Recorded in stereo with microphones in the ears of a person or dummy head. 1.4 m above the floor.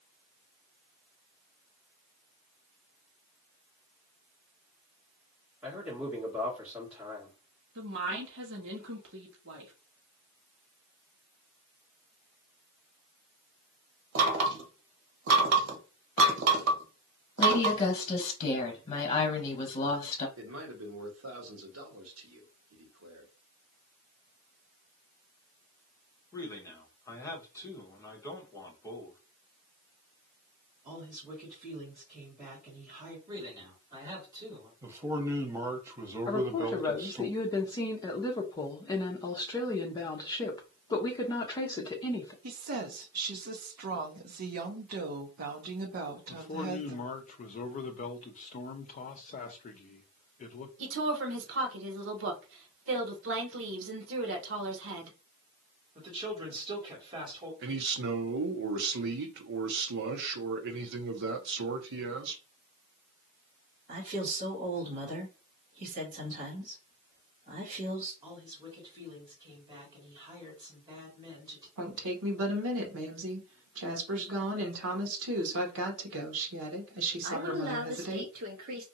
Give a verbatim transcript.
I heard him moving about for some time. The mind has an incomplete life. Lady Augusta stared. My irony was lost. It might have been worth thousands of dollars to you, he declared. Really now, I have two, and I don't want both. All his wicked feelings came back, and he hid. Really now, I have two. The forenoon march was over the belt. A reporter wrote that you had been seen at Liverpool in an Australian-bound ship, but we could not trace it to anything. He says she's as strong as a young doe bounding about the on the forenoon head. March was over the belt of storm-tossed sastrugi. It looked... He tore from his pocket his little book, filled with blank leaves, and threw it at Toller's head. But the children still kept fast hold. Any snow, or sleet, or slush, or anything of that sort, he asked. I feel so old, Mother, he said sometimes. I feel... All his wicked feelings came back, and he hired some bad men to... Won't take me but a minute, Mamsie. Jasper's gone, and Thomas too, so I've got to go, she added, as she saw her mother hesitate. I would allow the state to increase...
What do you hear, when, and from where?
5.6 s a man speaking: 15° right (ahead or behind), 1.8 m
7.8 s a woman speaking: 75° right (ahead or behind), 1.1 m
14.2 s knocking: 75° right (ahead or behind), 0.9 m
17.4 s a woman speaking: 35° left (ahead or behind), 0.9 m
20.4 s a man speaking: 75° right (ahead or behind), 1.1 m
26.3 s a man speaking: 20° left (ahead or behind), 1.1 m
30.9 s a woman speaking: 5° right (ahead or behind), 1.6 m
33.3 s a man speaking: 30° right (ahead or behind), 2 m
34.8 s a man speaking: 20° right (ahead or behind), 0.6 m
36.3 s a woman speaking: 25° left (ahead or behind), 0.7 m
42.4 s a woman speaking: 50° right (ahead or behind), 0.6 m
46.3 s a man speaking: 40° left (ahead or behind), 0.5 m
50.8 s a woman speaking: 70° right (ahead or behind), 0.8 m
56.0 s a man speaking: 25° right (ahead or behind), 1.7 m
57.6 s a man speaking: 65° right (ahead or behind), 0.6 m
63.9 s a woman speaking: 40° right (ahead or behind), 1.6 m
68.2 s a woman speaking: 20° right (ahead or behind), 2 m
71.8 s a woman speaking: 80° right, 1.0 m
77.2 s a woman speaking: 50° right (ahead or behind), 1.0 m